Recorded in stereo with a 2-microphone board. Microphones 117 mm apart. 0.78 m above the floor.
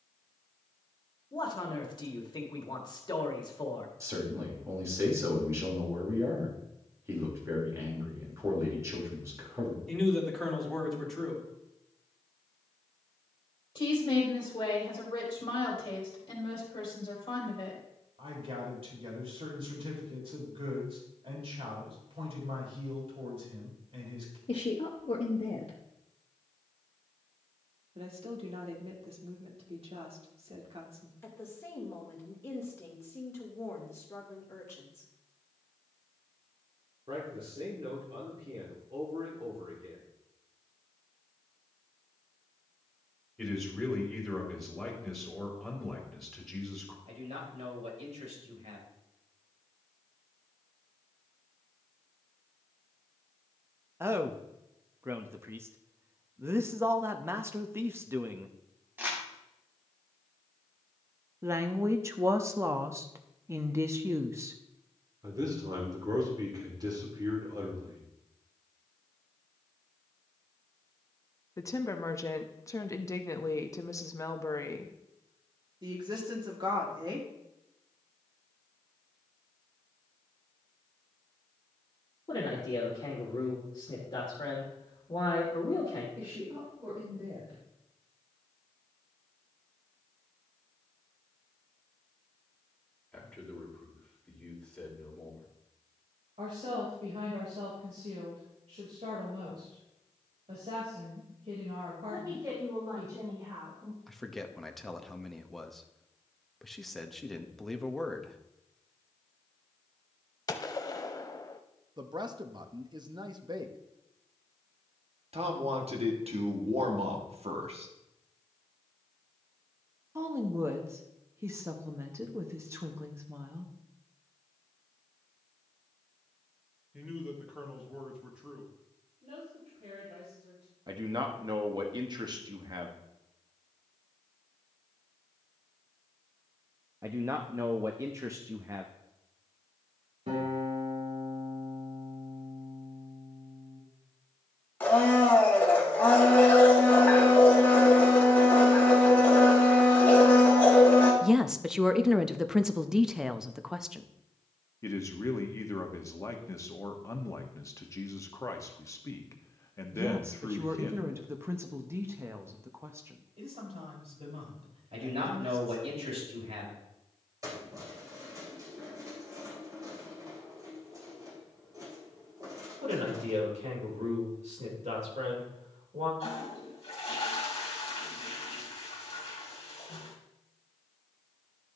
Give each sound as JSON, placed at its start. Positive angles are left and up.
{"t": 1.3, "sound": "a man speaking", "side_deg": 40, "distance_m": 1.6}
{"t": 4.0, "sound": "a man speaking", "side_deg": -25, "distance_m": 3.0}
{"t": 9.9, "sound": "a man speaking", "side_deg": 0, "distance_m": 2.5}
{"t": 13.8, "sound": "a woman speaking", "side_deg": 40, "distance_m": 3.0}
{"t": 18.2, "sound": "a man speaking", "side_deg": -55, "distance_m": 3.5}
{"t": 24.5, "sound": "a woman speaking", "side_deg": 50, "distance_m": 1.1}
{"t": 27.9, "sound": "a woman speaking", "side_deg": -55, "distance_m": 2.0}
{"t": 31.2, "sound": "a woman speaking", "side_deg": 20, "distance_m": 2.5}
{"t": 37.1, "sound": "a man speaking", "side_deg": -45, "distance_m": 1.8}
{"t": 43.4, "sound": "a man speaking", "side_deg": 0, "distance_m": 2.5}
{"t": 47.1, "sound": "a man speaking", "side_deg": -75, "distance_m": 3.0}
{"t": 54.0, "sound": "a man speaking", "side_deg": -20, "distance_m": 0.7}
{"t": 59.0, "sound": "crumpling", "side_deg": -15, "distance_m": 2.0}
{"t": 61.4, "sound": "a woman speaking", "side_deg": -25, "distance_m": 0.8}
{"t": 65.2, "sound": "a man speaking", "side_deg": -35, "distance_m": 2.0}
{"t": 71.6, "sound": "a woman speaking", "side_deg": 25, "distance_m": 0.7}
{"t": 75.8, "sound": "a woman speaking", "side_deg": -40, "distance_m": 1.7}
{"t": 82.3, "sound": "a man speaking", "side_deg": 40, "distance_m": 2.0}
{"t": 86.2, "sound": "a woman speaking", "side_deg": -30, "distance_m": 3.5}
{"t": 93.1, "sound": "a man speaking", "side_deg": 10, "distance_m": 3.5}
{"t": 96.4, "sound": "a woman speaking", "side_deg": -80, "distance_m": 3.0}
{"t": 102.1, "sound": "a woman speaking", "side_deg": -30, "distance_m": 4.5}
{"t": 104.1, "sound": "a man speaking", "side_deg": 0, "distance_m": 0.7}
{"t": 110.5, "sound": "a gunshot", "side_deg": 30, "distance_m": 0.7}
{"t": 112.0, "sound": "a man speaking", "side_deg": -40, "distance_m": 0.7}
{"t": 115.3, "sound": "a man speaking", "side_deg": -60, "distance_m": 1.5}
{"t": 120.2, "sound": "a woman speaking", "side_deg": -20, "distance_m": 1.0}
{"t": 126.9, "sound": "a man speaking", "side_deg": -10, "distance_m": 1.3}
{"t": 129.2, "sound": "a woman speaking", "side_deg": -80, "distance_m": 4.5}
{"t": 130.9, "sound": "a man speaking", "side_deg": -40, "distance_m": 1.0}
{"t": 137.0, "sound": "a man speaking", "side_deg": -25, "distance_m": 0.5}
{"t": 140.3, "sound": "a guitar", "side_deg": -65, "distance_m": 4.0}
{"t": 144.8, "sound": "a blender", "side_deg": 15, "distance_m": 1.8}
{"t": 151.2, "sound": "a woman speaking", "side_deg": -5, "distance_m": 0.5}
{"t": 154.8, "sound": "a man speaking", "side_deg": 25, "distance_m": 1.0}
{"t": 159.9, "sound": "a woman speaking", "side_deg": -20, "distance_m": 0.7}
{"t": 163.4, "sound": "a man speaking", "side_deg": -65, "distance_m": 4.0}
{"t": 164.9, "sound": "a man speaking", "side_deg": -60, "distance_m": 4.0}
{"t": 167.4, "sound": "keys jangling", "side_deg": -30, "distance_m": 3.0}
{"t": 172.8, "sound": "a man speaking", "side_deg": -75, "distance_m": 3.0}
{"t": 176.2, "sound": "a toilet flushing", "side_deg": 55, "distance_m": 2.0}